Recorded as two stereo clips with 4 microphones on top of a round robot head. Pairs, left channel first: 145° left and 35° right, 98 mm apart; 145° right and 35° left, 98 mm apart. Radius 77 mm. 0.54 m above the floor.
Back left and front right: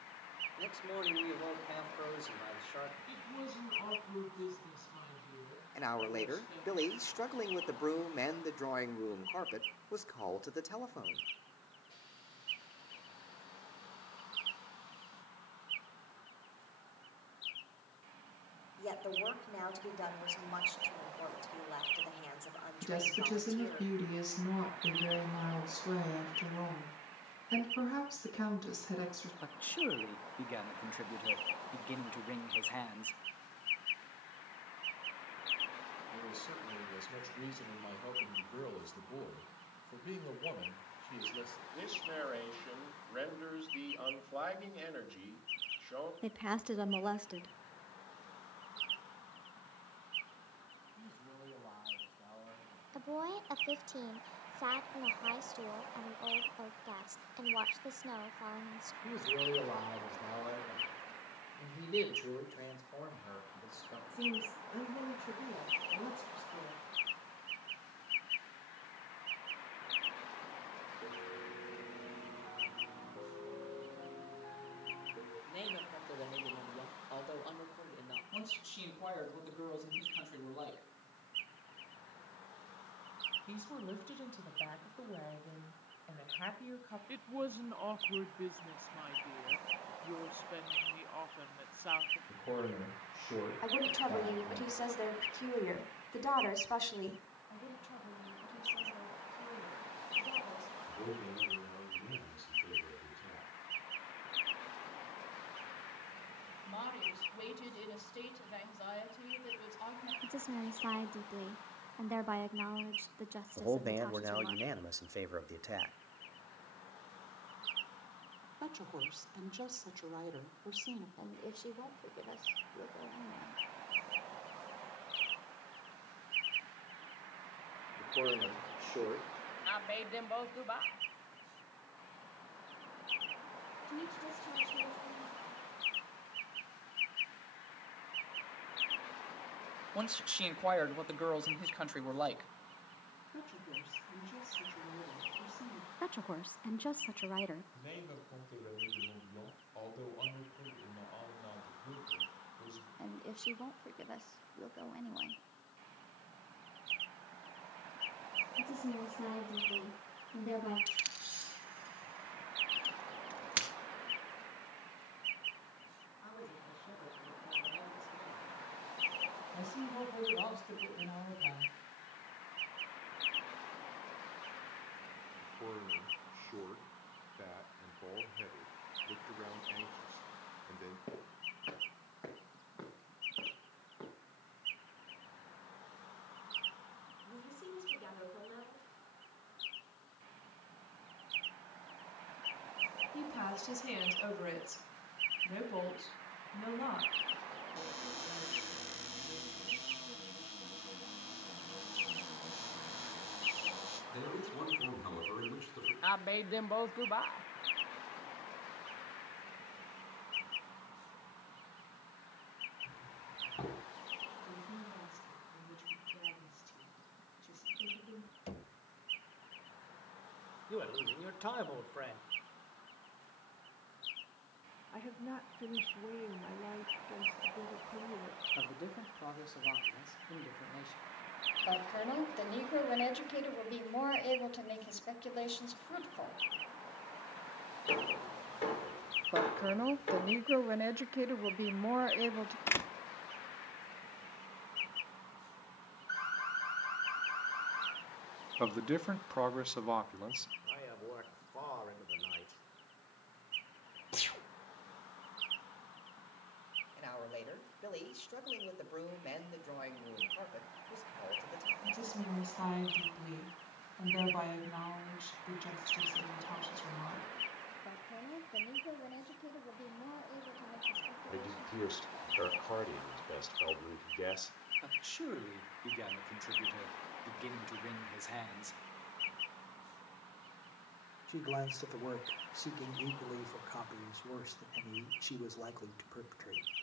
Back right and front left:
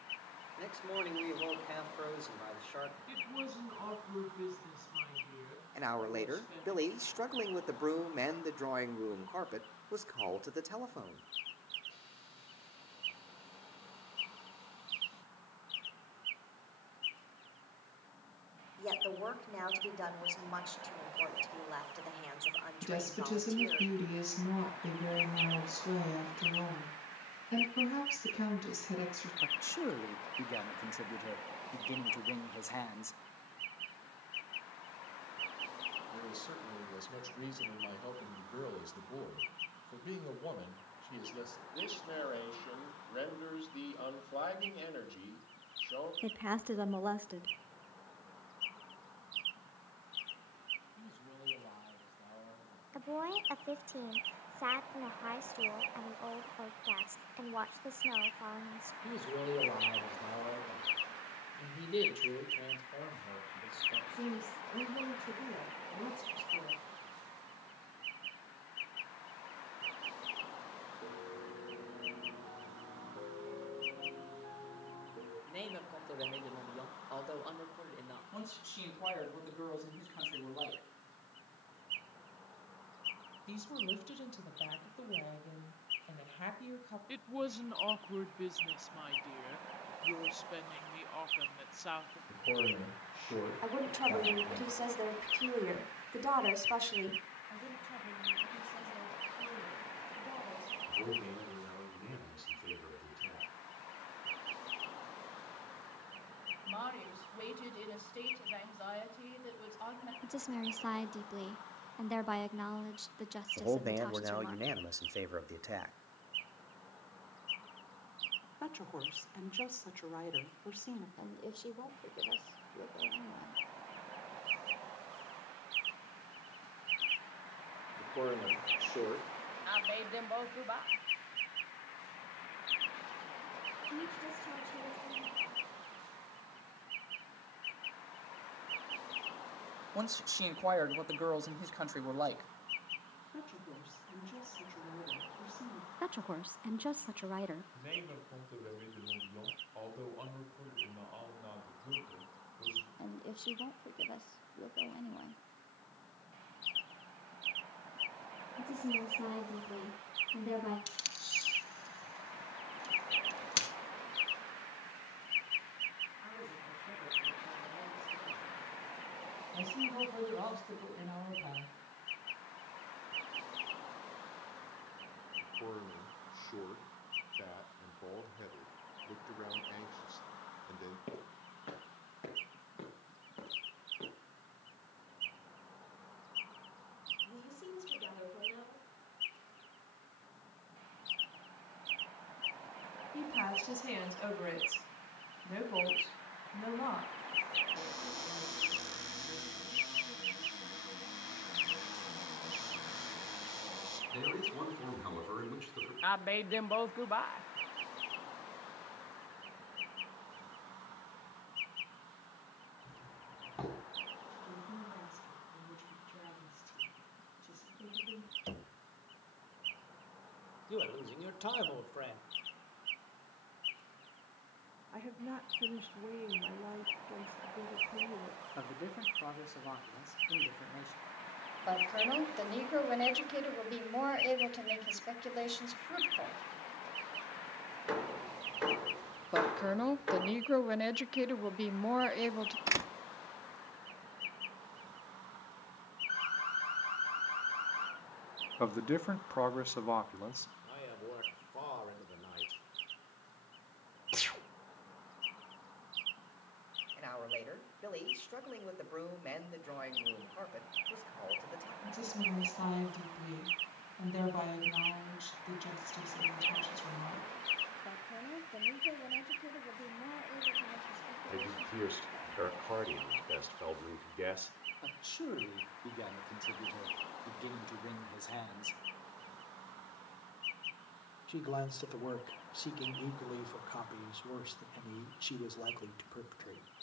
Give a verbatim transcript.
Next morning, we awoke half frozen by the sharp. It was an awkward business, my dear. An hour later, Billy, struggling with the broom and the drawing room carpet, was called to the telephone. Yet the work now to be done was much too important to be left to the hands of untrained Despotism volunteers. Of beauty is not a very narrow sway after all, and perhaps the Countess had extra... But surely, began the contributor, beginning to wring his hands. There is certainly as much reason in my helping the girl as the boy. For being a woman, she is less... This narration renders the unflagging energy shown... It passed as unmolested. A boy of fifteen sat in a high stool at an old oak desk and watched the snow falling in the... He was really alive as thou art alive, and he did truly transform her to this stone. Seems unwilling to live. Let's restore. May not better than Lady Maria, although unrecorded enough. Once she inquired what the girls in his country were like. These were lifted into the back of the wagon, and a happier couple... It was an awkward business, my dear. You're spending the autumn at South... The coroner, short... I wouldn't trouble you, but he says they're peculiar. The daughter, especially. I wouldn't trouble you, but he says they're peculiar. The daughter, especially. The boy band were now unanimous in favor of the attack. Marius waited in a state of anxiety that was augmented... Princess Mary sighed deeply, and thereby acknowledged the justice of Natasha's remark. The whole band were now unanimous in favor of the attack. Such a horse and just such a rider were seen. And if she won't forgive us, we'll go anyway. The coroner, short... I bade them both goodbye. Do you discharge her with him? Once she inquired what the girls in his country were like. Such a horse and just such a rider were seen. Such a horse and just such a rider. The name of Comte de Remy de Montblanc, although unrecorded in the Annales de Culte, was... And if she won't forgive us, we'll go anyway. Princess Mary sighed deeply, and thereby... How is it the shepherd will carry all this mail? I see no further obstacle in our path. The coroner, short, fat, and bald-headed, looked around anxiously, and then... Will you see Mister Gathercole now? He passed his hands over it. No bolt, no lock. There is one form, however, in which the... I bade them both goodbye. Leave me a basket in which we dragon's teeth, just as they had been... You are losing your time, old friend. I have not finished weighing my life against the good opinion of... Of the different progress of opulence in different nations. But, Colonel, the Negro, when educated, will be more able to make his speculations fruitful. But, Colonel, the Negro, when educated, will be more able to... Of the different progress of opulence... I have worked far into the night. An hour later, Billy, struggling with the broom and the drawing room carpet, was called to the telephone. Princess Mary sighed deeply, and thereby acknowledged the justice of Natasha's remark. But, Colonel, the Negro, when educated, will be more able to make his speculations... I did pierce pericardion's best Feldman could guess. But surely, began the contributor, beginning to wring his hands. She glanced at the work, seeking eagerly for copies worse than any she was likely to perpetrate.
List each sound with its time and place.
0.6 s a man speaking: 140° left, 3 m
3.1 s a woman speaking: 110° left, 6.5 m
5.8 s a man speaking: 90° left, 1.0 m
11.9 s a hiss: 175° right, 8.5 m
18.8 s a woman speaking: 135° left, 3 m
22.8 s a woman speaking: 165° right, 8 m
29.4 s a man speaking: 165° right, 0.7 m
36.1 s a man speaking: 175° left, 2.5 m
41.7 s a man speaking: 120° right, 3 m
46.2 s a woman speaking: 20° left, 0.8 m
51.0 s a man speaking: 145° right, 3.5 m
52.9 s a woman speaking: 20° right, 0.8 m
59.0 s a man speaking: 160° right, 3 m
64.1 s a woman speaking: 175° left, 8.5 m
71.0 s a piano: 170° right, 3.5 m
75.5 s a man speaking: 135° left, 2.0 m
78.3 s a man speaking: 150° left, 5.5 m
83.5 s a woman speaking: 145° right, 3 m
87.1 s a woman speaking: 50° right, 0.6 m
92.3 s a man speaking: 165° right, 3.5 m
93.6 s a woman speaking: 95° left, 2.5 m
97.5 s a woman speaking: 145° left, 4 m
100.9 s a man speaking: 130° left, 6 m
106.7 s a woman speaking: 140° left, 3.5 m
110.2 s a woman speaking: 50° right, 0.8 m
113.6 s a man speaking: straight ahead, 0.8 m
118.6 s a woman speaking: 75° right, 1.5 m
121.2 s a woman speaking: straight behind, 1.7 m
128.0 s a man speaking: 100° right, 2.5 m
129.7 s a woman speaking: 85° left, 1.5 m
133.9 s a woman speaking: 145° left, 9 m
139.9 s a man speaking: 35° left, 1.0 m
143.3 s a woman speaking: 140° left, 9 m
146.0 s a woman speaking: 90° left, 0.7 m
147.7 s a man speaking: 105° left, 3 m
153.0 s a woman speaking: 135° right, 1.0 m
158.6 s a woman speaking: 155° left, 9.5 m
160.9 s tape being pulled: 110° right, 1.6 m
166.2 s a man speaking: 105° left, 5 m
169.5 s a man speaking: 105° left, 3.5 m
175.4 s a man speaking: 100° right, 1.5 m
181.1 s footsteps: 165° right, 4.5 m
187.2 s a woman speaking: 150° right, 7 m
193.1 s a woman speaking: 145° left, 5.5 m
197.8 s a cupboard door: 165° left, 3.5 m
204.1 s a man speaking: 120° left, 8 m
206.0 s a woman speaking: 160° left, 0.8 m
212.8 s a doorbell: 130° left, 6 m
214.3 s a woman speaking: 150° left, 8 m
218.5 s knocking: 160° left, 1.5 m
220.7 s a man speaking: 145° right, 2 m
224.9 s a woman speaking: 85° left, 1.1 m
228.6 s a man speaking: 160° left, 1.6 m
231.7 s a woman speaking: 125° left, 2.5 m
237.9 s hammering: 120° left, 3.5 m
239.3 s a woman speaking: 50° right, 0.7 m
242.7 s a door slam: 85° left, 0.7 m
246.1 s an alarm: 165° right, 5 m
248.6 s a man speaking: 110° right, 0.8 m
250.6 s a man speaking: 155° right, 1.8 m
254.1 s a gunshot: 130° left, 1.1 m
257.0 s a man speaking: 140° left, 2.5 m
261.8 s a woman speaking: 145° right, 5.5 m
267.9 s a woman speaking: 170° left, 1.3 m
271.3 s a man speaking: 105° left, 1.4 m
274.8 s a man speaking: 125° right, 1.9 m
281.3 s a man speaking: 170° right, 1.8 m